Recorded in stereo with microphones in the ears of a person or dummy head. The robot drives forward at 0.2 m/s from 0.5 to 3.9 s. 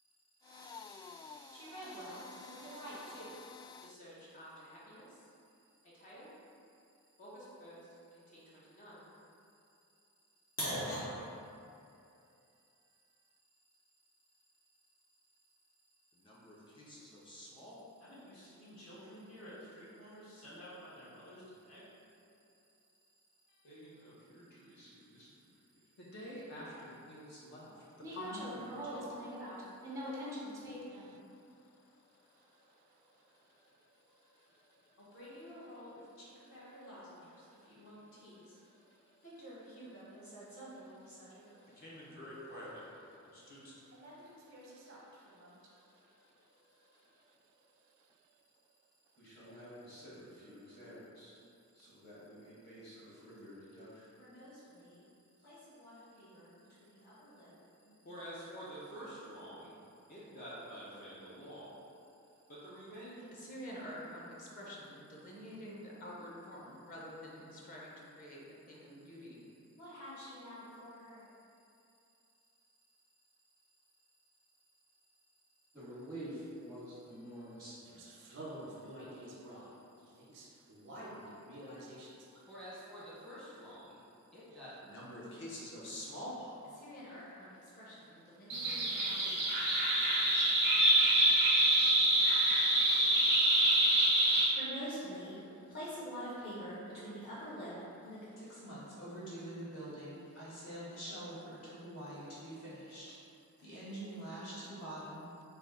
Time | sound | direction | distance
1.5 | a woman speaking | 25° left (ahead or behind) | 1.5 m
3.8 | a woman speaking | 40° left (ahead or behind) | 0.8 m
10.6 | a clunk | 40° left (ahead or behind) | 0.6 m
16.1 | a man speaking | 20° left (ahead or behind) | 0.6 m
18.0 | a man speaking | 80° left | 1.6 m
23.6 | a man speaking | 65° left (ahead or behind) | 1.6 m
26.0 | a woman speaking | 55° left (ahead or behind) | 0.6 m
28.0 | a woman speaking | 15° right (ahead or behind) | 0.7 m
35.0 | a woman speaking | 70° left (ahead or behind) | 1.2 m
39.2 | a woman speaking | 45° left (ahead or behind) | 1.4 m
41.7 | a man speaking | 45° left (ahead or behind) | 0.8 m
43.9 | a woman speaking | 55° right (ahead or behind) | 1.0 m
49.2 | a man speaking | 55° left (ahead or behind) | 1.6 m
54.2 | a woman speaking | 55° left (ahead or behind) | 1.5 m
58.0 | a man speaking | 45° left (ahead or behind) | 0.6 m
63.3 | a woman speaking | 45° left (ahead or behind) | 0.7 m
69.8 | a woman speaking | 70° left (ahead or behind) | 1.5 m
75.7 | a man speaking | centre (ahead or behind) | 1.4 m
77.8 | a man speaking | 60° right (ahead or behind) | 0.8 m
82.5 | a man speaking | 5° left (ahead or behind) | 0.7 m
84.8 | a man speaking | 55° left (ahead or behind) | 0.9 m
86.6 | a woman speaking | 50° left (ahead or behind) | 0.8 m
88.5 | a bird | 10° right (ahead or behind) | 1.2 m
94.6 | a woman speaking | 55° left (ahead or behind) | 0.7 m
98.4 | a woman speaking | 80° left | 1.5 m